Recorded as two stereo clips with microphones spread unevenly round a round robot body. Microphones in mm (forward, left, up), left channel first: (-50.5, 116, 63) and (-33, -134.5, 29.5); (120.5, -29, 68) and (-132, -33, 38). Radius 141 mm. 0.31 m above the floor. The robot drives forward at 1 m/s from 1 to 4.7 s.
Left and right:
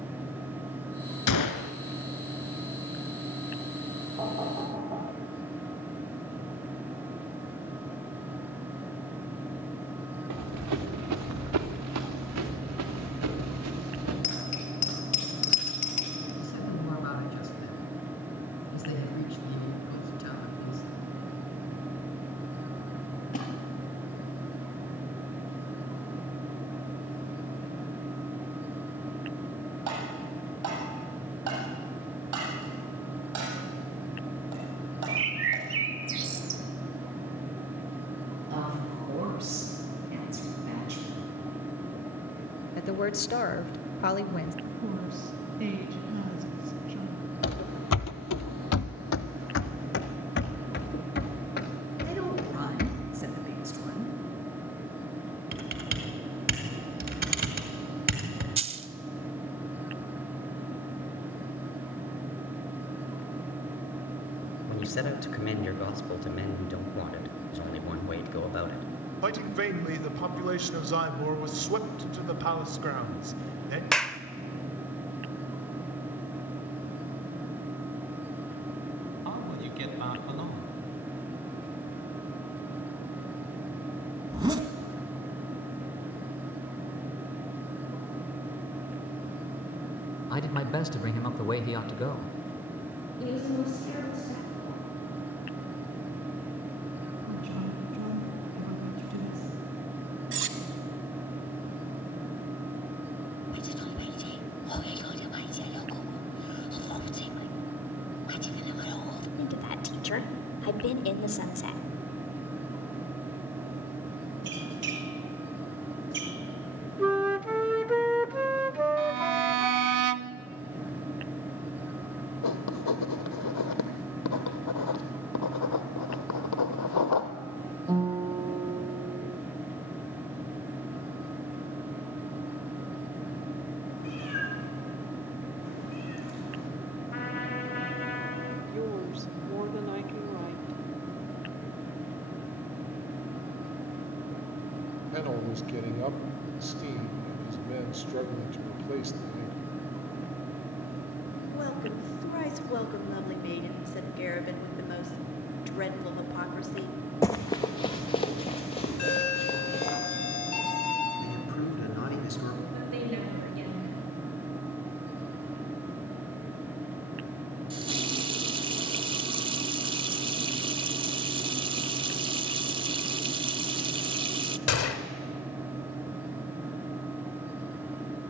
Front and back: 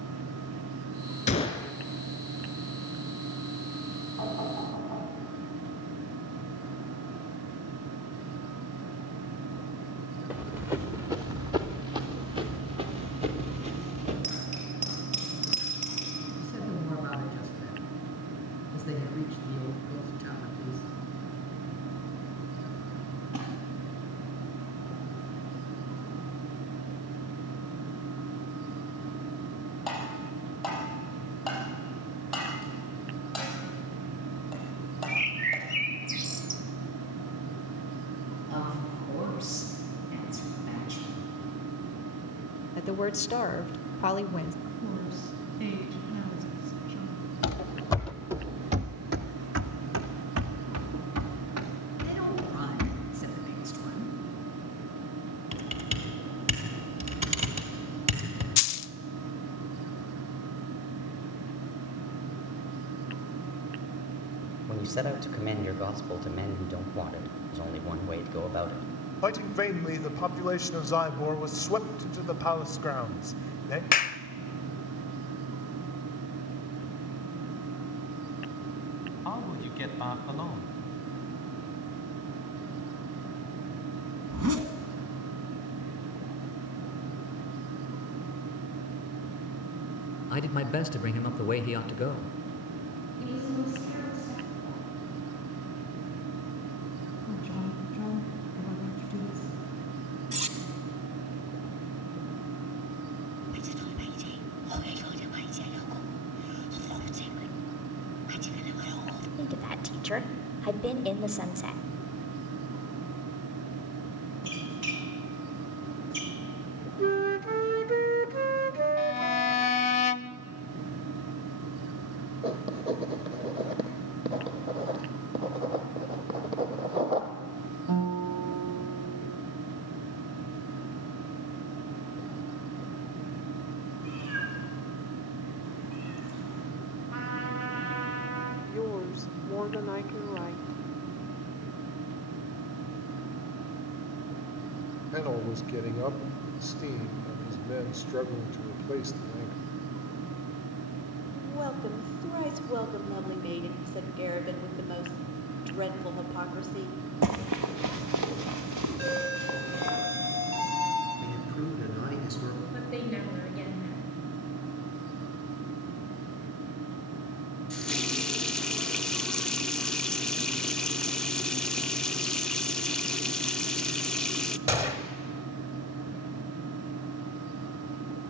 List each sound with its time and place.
1.3 s a gunshot: 65° left, 1.4 m; by 1.7 s 85° left, 1.3 m
4.2 s knocking: 155° right, 9.5 m
10.3 s running footsteps: 95° right, 2.5 m; by 14.1 s 115° right, 4.5 m
14.2 s a bicycle bell: 115° left, 5 m
16.4 s a man speaking: 100° left, 4.5 m
23.3 s a splash: 155° left, 5 m
29.9 s tapping: 90° right, 8 m
35.1 s a bird: 120° right, 1.8 m
38.5 s a woman speaking: 135° right, 8.5 m
42.8 s a woman speaking: 60° left, 1.0 m
44.6 s a woman speaking: 140° right, 3 m
47.4 s running footsteps: 45° left, 0.6 m; by 53.0 s 150° left, 3 m
52.0 s a woman speaking: 165° right, 4.5 m
55.5 s typing on a keyboard: 125° right, 2.5 m
58.6 s a dropped coin: 20° right, 0.5 m
64.7 s a man speaking: 120° left, 1.9 m
69.2 s a man speaking: 80° right, 1.4 m
73.9 s a clap: 10° right, 0.8 m
79.2 s a man speaking: 80° right, 2.5 m
84.3 s a zipper: 160° right, 2 m
90.3 s a man speaking: 20° left, 1.2 m
93.2 s a woman speaking: 170° left, 5 m
97.3 s a man speaking: 85° right, 2.5 m
100.3 s cutlery clinking: 120° right, 1.5 m
103.5 s whispering: 165° left, 1.0 m
109.4 s a woman speaking: 100° left, 1.2 m
114.4 s a squeak: 135° right, 1.7 m
117.0 s a flute: 160° right, 0.5 m
119.0 s a violin: 65° right, 0.6 m
122.4 s writing: 110° left, 1.9 m
127.9 s a guitar: 165° right, 2.5 m
134.0 s a cat meowing: 145° left, 5 m
137.1 s a trumpet: 145° left, 4.5 m
138.7 s a woman speaking: 80° right, 1.0 m
145.1 s a man speaking: 115° right, 1.7 m
151.3 s a woman speaking: 125° left, 1.7 m
157.2 s running footsteps: 170° left, 1.5 m; by 160.0 s 160° left, 5.5 m
159.0 s a doorbell: 105° left, 6 m
161.2 s a man speaking: 130° left, 3.5 m
162.7 s a woman speaking: 90° right, 8 m
167.7 s a running tap: 95° right, 0.6 m
174.7 s a gunshot: 110° left, 1.8 m